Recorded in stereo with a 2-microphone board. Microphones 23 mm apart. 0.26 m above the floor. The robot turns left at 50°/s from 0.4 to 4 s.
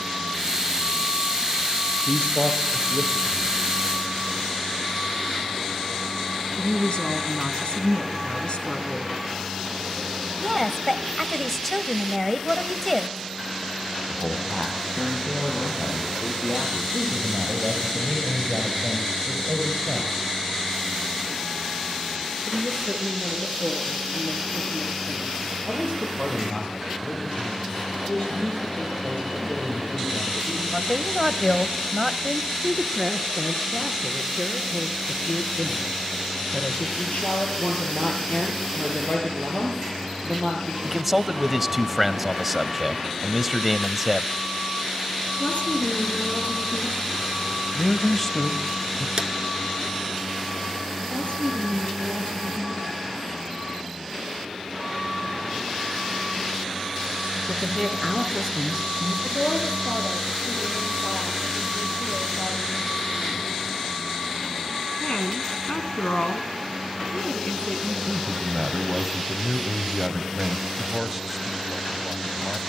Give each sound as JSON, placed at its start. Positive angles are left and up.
{"t": 2.1, "sound": "a man speaking", "azimuth_deg": 115, "distance_m": 6.0}
{"t": 6.6, "sound": "a woman speaking", "side_deg": 45, "distance_m": 3.5}
{"t": 10.4, "sound": "a woman speaking", "side_deg": 10, "distance_m": 1.1}
{"t": 14.1, "sound": "a man speaking", "side_deg": 75, "distance_m": 6.5}
{"t": 16.9, "sound": "a man speaking", "side_deg": -25, "distance_m": 4.5}
{"t": 22.5, "sound": "a woman speaking", "side_deg": 35, "distance_m": 3.5}
{"t": 25.6, "sound": "a man speaking", "side_deg": 45, "distance_m": 9.0}
{"t": 30.7, "sound": "a woman speaking", "side_deg": 10, "distance_m": 1.1}
{"t": 32.5, "sound": "a man speaking", "side_deg": -5, "distance_m": 3.5}
{"t": 37.0, "sound": "a woman speaking", "side_deg": 75, "distance_m": 6.5}
{"t": 40.8, "sound": "a man speaking", "side_deg": -15, "distance_m": 0.9}
{"t": 45.4, "sound": "a woman speaking", "side_deg": 65, "distance_m": 4.0}
{"t": 47.7, "sound": "a man speaking", "side_deg": 15, "distance_m": 1.1}
{"t": 49.2, "sound": "a drawer", "side_deg": -20, "distance_m": 1.4}
{"t": 51.1, "sound": "a woman speaking", "side_deg": 60, "distance_m": 5.5}
{"t": 57.5, "sound": "a woman speaking", "side_deg": 10, "distance_m": 3.5}
{"t": 59.2, "sound": "a woman speaking", "side_deg": 80, "distance_m": 6.5}
{"t": 65.0, "sound": "a woman speaking", "side_deg": 60, "distance_m": 2.5}
{"t": 68.1, "sound": "a man speaking", "side_deg": -20, "distance_m": 1.3}
{"t": 70.8, "sound": "a man speaking", "side_deg": -10, "distance_m": 1.4}